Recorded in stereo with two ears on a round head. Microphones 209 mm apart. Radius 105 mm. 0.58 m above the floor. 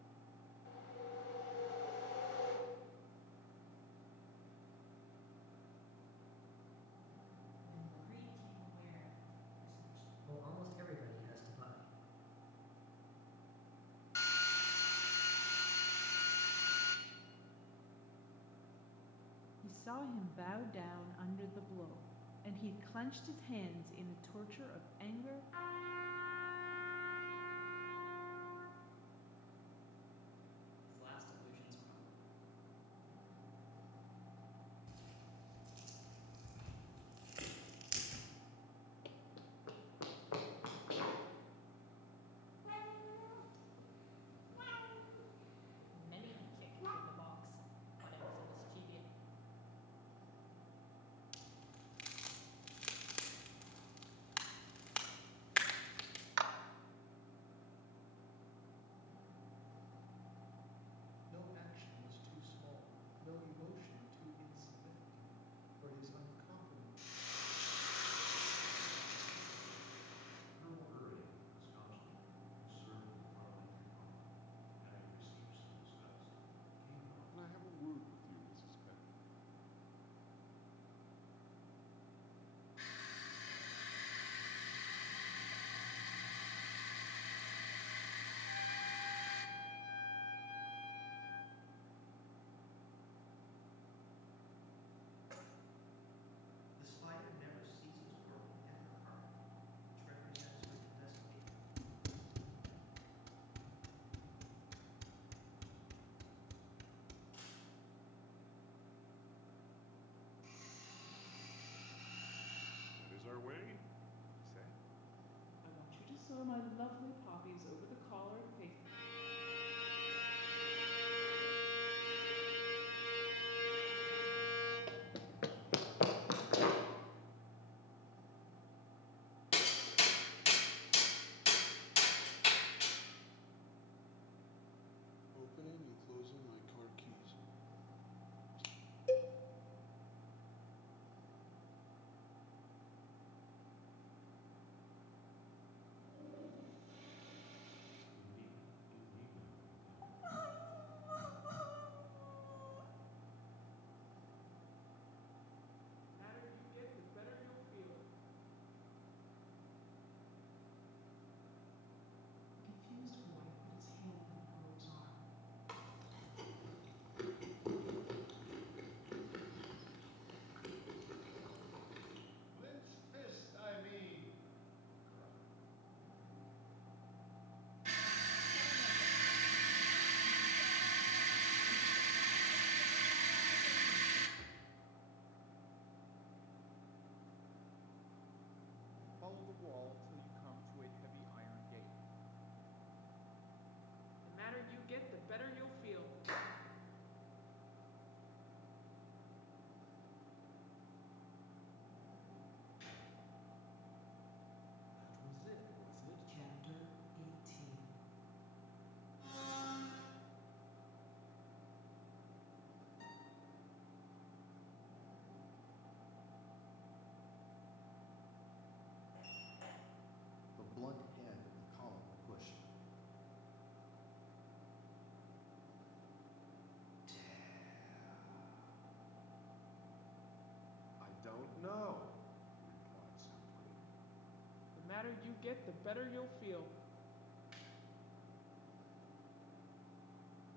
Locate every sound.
0.7 s a whoosh: 50° left (ahead or behind), 1.8 m
7.6 s a woman speaking: 15° left (ahead or behind), 6.5 m
10.2 s a man speaking: 10° right (ahead or behind), 2.5 m
14.2 s a drill: 15° left (ahead or behind), 0.7 m
19.6 s a woman speaking: 5° left (ahead or behind), 0.6 m
25.5 s a trumpet: 45° left (ahead or behind), 2.5 m
30.9 s a man speaking: 40° left (ahead or behind), 3 m
34.9 s tearing paper: 20° right (ahead or behind), 2.5 m
39.0 s running footsteps: 50° left (ahead or behind), 0.9 m; by 41.2 s 75° left (ahead or behind), 3.5 m
42.6 s a cat meowing: 40° left (ahead or behind), 2.0 m
45.9 s a woman speaking: 20° left (ahead or behind), 2 m
48.0 s a gunshot: centre (ahead or behind), 7 m
51.3 s a crack: 5° left (ahead or behind), 1.2 m
56.4 s a clap: 50° right (ahead or behind), 0.7 m
61.3 s a man speaking: 15° right (ahead or behind), 1.8 m
67.0 s frying: 65° left (ahead or behind), 2.0 m
70.5 s a man speaking: 60° left (ahead or behind), 5.5 m
77.3 s a man speaking: 20° left (ahead or behind), 0.9 m
82.8 s crushing: 55° left (ahead or behind), 1.0 m
88.5 s a trumpet: 80° left, 3 m
95.3 s keys jangling: 15° right (ahead or behind), 1.6 m
96.8 s a man speaking: 55° left (ahead or behind), 4.5 m
100.3 s tape being pulled: 45° right (ahead or behind), 0.9 m
107.3 s a dropped coin: 10° left (ahead or behind), 4 m
110.4 s cutlery clinking: centre (ahead or behind), 4.5 m
113.0 s a man speaking: centre (ahead or behind), 0.9 m
115.6 s a woman speaking: 30° left (ahead or behind), 1.0 m
118.8 s a violin: 60° left (ahead or behind), 4 m
124.9 s running footsteps: 5° right (ahead or behind), 0.7 m; by 126.8 s 45° left (ahead or behind), 2.5 m
129.5 s hammering: 30° left (ahead or behind), 1.1 m
135.3 s keys jangling: 25° left (ahead or behind), 0.6 m
139.1 s a cowbell: 10° left (ahead or behind), 0.8 m
146.0 s a toilet flushing: 35° right (ahead or behind), 1.5 m
148.2 s a man speaking: 35° left (ahead or behind), 1.6 m
150.0 s crying: 10° left (ahead or behind), 1.1 m
156.1 s a woman speaking: 15° left (ahead or behind), 1.6 m
162.6 s a woman speaking: 70° left (ahead or behind), 5 m
165.7 s chewing: centre (ahead or behind), 2.5 m
172.6 s a man speaking: 5° right (ahead or behind), 2.5 m
177.8 s crushing: 30° right (ahead or behind), 0.8 m
184.4 s a drawer: 40° right (ahead or behind), 0.9 m
189.2 s a man speaking: 10° right (ahead or behind), 0.7 m
194.2 s a woman speaking: 55° left (ahead or behind), 1.4 m
196.2 s a clap: 30° left (ahead or behind), 7 m
202.8 s a gunshot: 55° left (ahead or behind), 5.5 m
204.9 s a man speaking: 50° left (ahead or behind), 1.9 m
206.3 s a woman speaking: 80° left, 4.5 m
209.2 s a blender: 25° left (ahead or behind), 4.5 m
213.0 s a guitar: 70° left (ahead or behind), 3.5 m
219.2 s a sliding door: 35° left (ahead or behind), 6 m
220.6 s a man speaking: 20° left (ahead or behind), 1.3 m
227.1 s whispering: 40° left (ahead or behind), 6.5 m
231.0 s a man speaking: 15° left (ahead or behind), 1.2 m
234.8 s a woman speaking: 20° left (ahead or behind), 0.6 m
237.5 s laughter: 5° right (ahead or behind), 1.5 m